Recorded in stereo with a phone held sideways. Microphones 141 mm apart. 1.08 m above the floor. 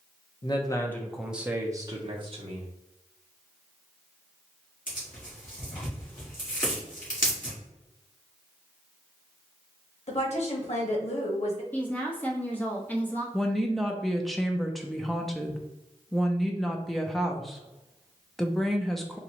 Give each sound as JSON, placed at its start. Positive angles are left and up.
{"t": 0.4, "sound": "a man speaking", "side_deg": 35, "distance_m": 0.7}
{"t": 4.9, "sound": "tearing paper", "side_deg": 85, "distance_m": 1.7}
{"t": 10.1, "sound": "a woman speaking", "side_deg": 55, "distance_m": 1.0}
{"t": 11.7, "sound": "a woman speaking", "side_deg": 10, "distance_m": 0.9}
{"t": 13.3, "sound": "a woman speaking", "side_deg": 0, "distance_m": 0.5}